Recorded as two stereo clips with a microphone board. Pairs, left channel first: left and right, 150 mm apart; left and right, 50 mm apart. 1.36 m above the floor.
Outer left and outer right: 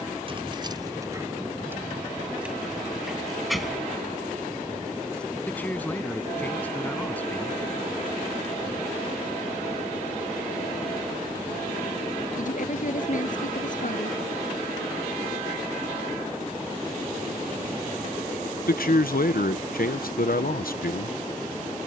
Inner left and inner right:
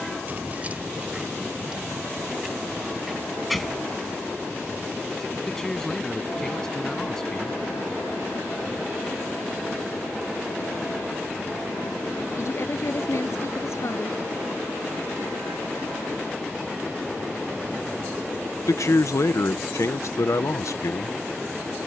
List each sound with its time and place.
0.3 s keys jangling: 35° right (ahead or behind); by 5.3 s 5° left (ahead or behind)
5.5 s a man speaking: 10° left (ahead or behind)
12.4 s a woman speaking: 60° left (ahead or behind)
18.7 s a man speaking: 70° left (ahead or behind)